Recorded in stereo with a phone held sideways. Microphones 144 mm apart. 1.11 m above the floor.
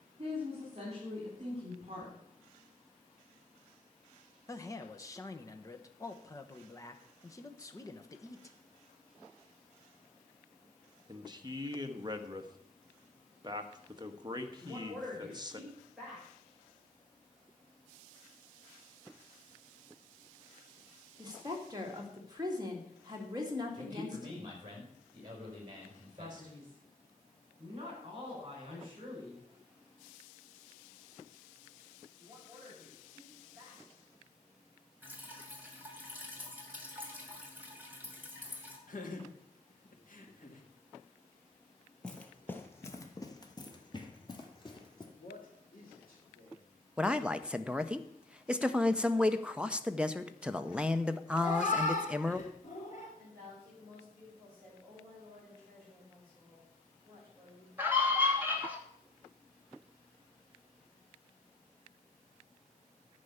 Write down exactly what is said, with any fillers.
His was essentially a thinking part. Her hair was shining under it, all purpley black, and she looked sweet enough to eat. And he and Redruth backed with a great heave that sent. The specter of the prison had risen up Thank against you for me, my friend, the elderly man confessed. Not all, Ion, surely. What order is keep back? What is it? What I'd like, said Dorothy, is to find some way to cross the desert to the land of Oz and its emerald.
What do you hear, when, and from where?
0.2 s a woman speaking: 40° right (ahead or behind), 3.5 m
4.5 s a man speaking: 25° left (ahead or behind), 1.1 m
11.1 s a man speaking: 30° right (ahead or behind), 1.1 m
14.6 s a man speaking: centre (ahead or behind), 4 m
21.2 s a woman speaking: 30° right (ahead or behind), 2 m
23.7 s a man speaking: 30° right (ahead or behind), 5 m
26.2 s a man speaking: 35° right (ahead or behind), 5.5 m
32.2 s a man speaking: 15° right (ahead or behind), 6 m
35.0 s dripping: 15° right (ahead or behind), 2 m
38.9 s laughter: 70° left (ahead or behind), 2.5 m
42.0 s footsteps: 5° left (ahead or behind), 1.3 m; by 45.1 s 35° left (ahead or behind), 1.9 m
45.2 s a man speaking: 85° left, 2 m
47.0 s a man speaking: 5° right (ahead or behind), 0.6 m
51.4 s a cat meowing: 55° left (ahead or behind), 2.5 m
53.2 s a woman speaking: 15° right (ahead or behind), 6 m
57.8 s a scream: 15° right (ahead or behind), 2.5 m